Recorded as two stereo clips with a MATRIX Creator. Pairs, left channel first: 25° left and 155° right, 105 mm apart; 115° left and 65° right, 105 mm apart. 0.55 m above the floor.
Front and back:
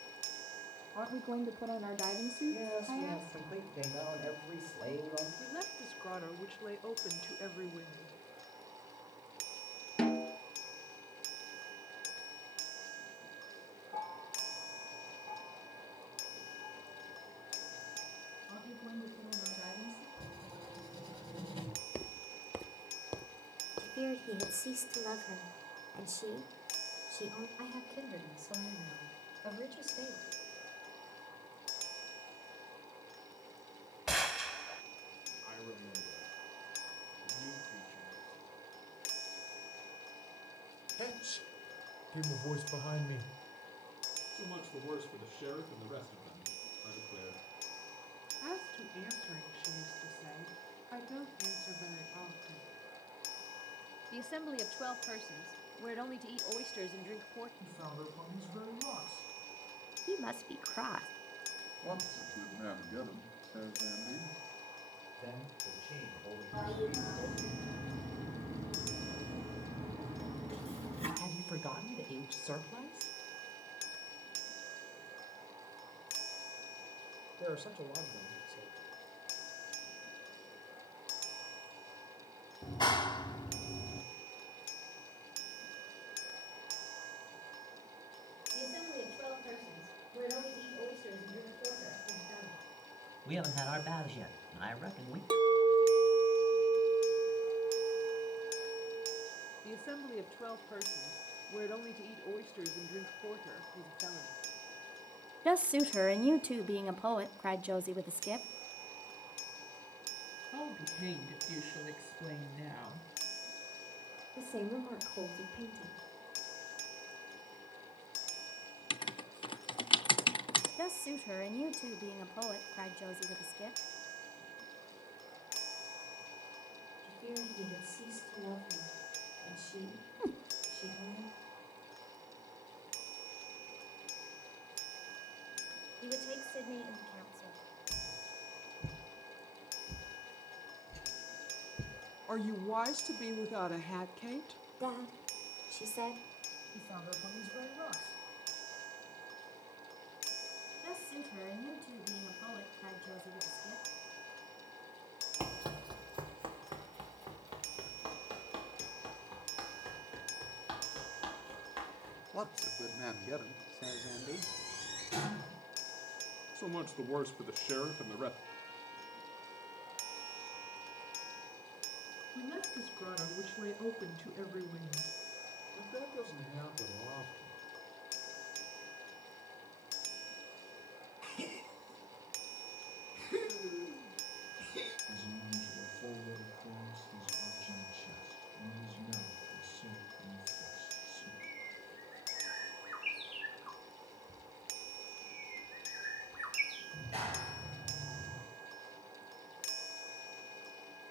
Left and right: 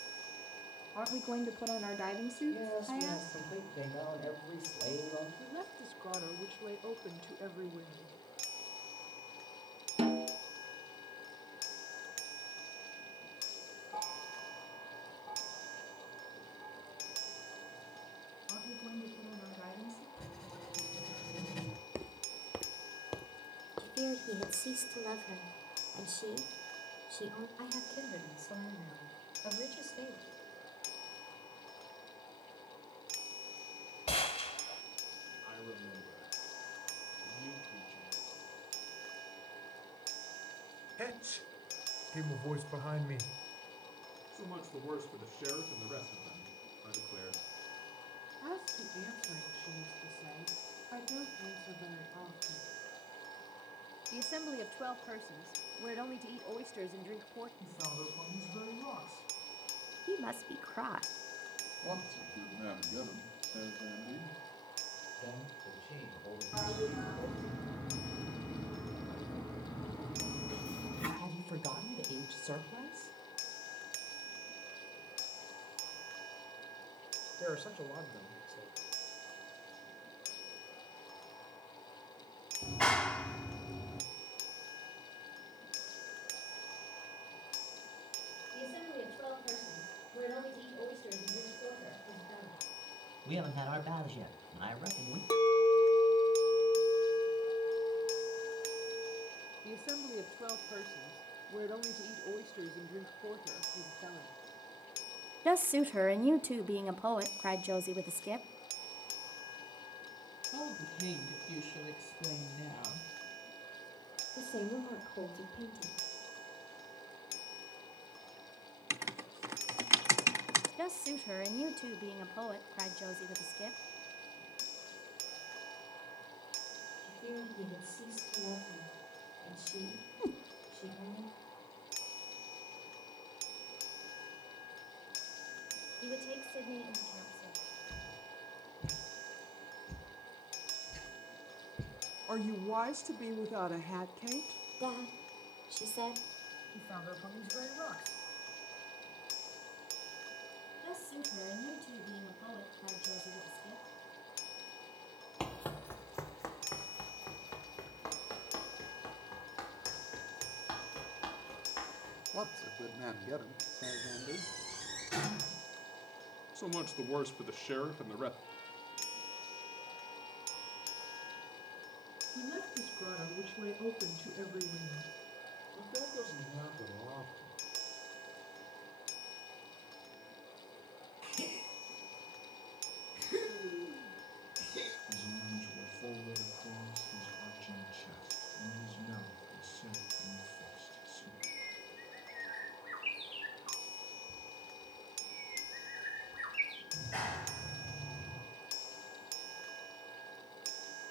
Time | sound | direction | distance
0.9 | a woman speaking | 155° right | 0.8 m
2.5 | a man speaking | 145° left | 2.5 m
5.4 | a woman speaking | 60° right | 1.1 m
10.0 | a snare drum | 60° right | 2 m
13.9 | a bell | 175° right | 8 m
18.5 | a woman speaking | 175° left | 6 m
20.2 | writing | 165° right | 2.5 m
21.9 | footsteps | 35° right | 0.6 m
23.8 | a woman speaking | 100° right | 1.3 m
27.6 | a woman speaking | 160° left | 2.5 m
34.1 | a gunshot | 115° left | 1.4 m
35.4 | a man speaking | 85° right | 4.5 m
41.0 | a man speaking | straight ahead | 1.5 m
44.3 | a man speaking | 130° right | 5 m
48.4 | a woman speaking | 80° right | 1.4 m
54.1 | a woman speaking | 50° right | 0.6 m
57.6 | a man speaking | 170° left | 5 m
60.1 | a woman speaking | 45° right | 0.6 m
61.8 | a man speaking | 85° right | 7.5 m
65.2 | a man speaking | 155° left | 9 m
66.5 | a toilet flushing | 170° right | 9 m
71.2 | a woman speaking | 80° right | 2 m
77.4 | a man speaking | 145° right | 2 m
82.6 | a clap | 35° left | 0.9 m
88.5 | a woman speaking | 150° left | 8.5 m
93.2 | a man speaking | 70° right | 2.5 m
95.3 | a clink | 165° left | 0.6 m
99.6 | a woman speaking | 45° right | 0.8 m
105.5 | a woman speaking | 105° right | 0.7 m
110.5 | a woman speaking | 130° left | 4 m
114.4 | a woman speaking | 130° left | 1.5 m
118.9 | writing | 10° right | 0.5 m
120.8 | a woman speaking | 5° left | 0.6 m
127.0 | a woman speaking | 165° left | 10 m
130.2 | a cat meowing | 130° left | 0.8 m
136.0 | a woman speaking | 65° right | 3 m
137.9 | a whoosh | 160° right | 1.7 m
142.3 | a woman speaking | 55° right | 0.6 m
144.8 | a woman speaking | 100° right | 1.6 m
146.7 | a man speaking | 170° right | 2.5 m
150.8 | a woman speaking | 130° left | 4 m
155.4 | running footsteps | 170° right | 0.5 m
162.3 | a man speaking | 65° right | 1.2 m
163.8 | a door slam | 165° right | 7.5 m
166.6 | a man speaking | 165° right | 1.0 m
168.4 | a trumpet | 145° left | 5 m
172.3 | a woman speaking | 75° right | 7.5 m
175.8 | a man speaking | 45° right | 5.5 m
181.2 | a gasp | 60° right | 4.5 m
185.1 | a man speaking | 155° right | 6.5 m
191.4 | a bird | 70° right | 3.5 m
196.9 | a clap | 175° right | 8 m